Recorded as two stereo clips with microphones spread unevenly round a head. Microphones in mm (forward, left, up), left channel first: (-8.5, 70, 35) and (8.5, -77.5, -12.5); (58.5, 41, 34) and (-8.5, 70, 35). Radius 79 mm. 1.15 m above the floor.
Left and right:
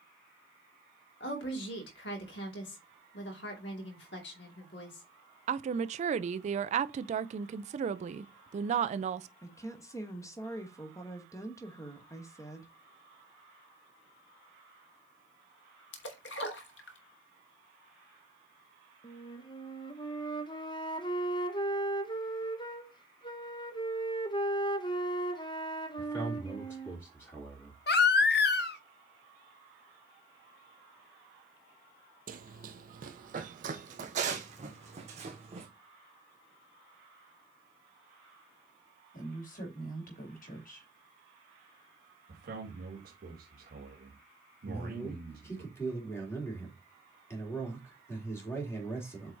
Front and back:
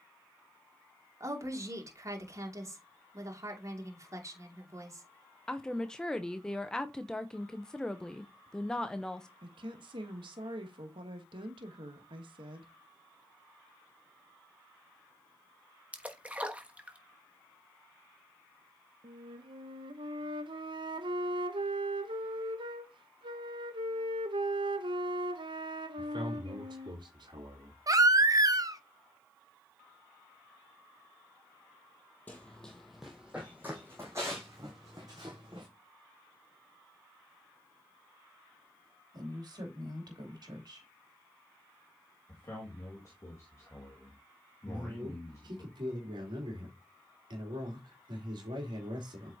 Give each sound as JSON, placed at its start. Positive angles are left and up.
{"t": 1.2, "sound": "a woman speaking", "azimuth_deg": 110, "distance_m": 2.5}
{"t": 5.5, "sound": "a woman speaking", "azimuth_deg": -105, "distance_m": 0.6}
{"t": 9.4, "sound": "a woman speaking", "azimuth_deg": 170, "distance_m": 1.1}
{"t": 15.9, "sound": "a splash", "azimuth_deg": 85, "distance_m": 1.3}
{"t": 19.0, "sound": "a flute", "azimuth_deg": 160, "distance_m": 0.7}
{"t": 26.0, "sound": "a man speaking", "azimuth_deg": 180, "distance_m": 3.0}
{"t": 27.9, "sound": "a baby crying", "azimuth_deg": 115, "distance_m": 0.8}
{"t": 32.3, "sound": "running footsteps", "azimuth_deg": -90, "distance_m": 1.3}
{"t": 39.1, "sound": "a woman speaking", "azimuth_deg": 135, "distance_m": 3.0}
{"t": 42.3, "sound": "a man speaking", "azimuth_deg": -85, "distance_m": 1.8}
{"t": 44.6, "sound": "a man speaking", "azimuth_deg": 175, "distance_m": 3.0}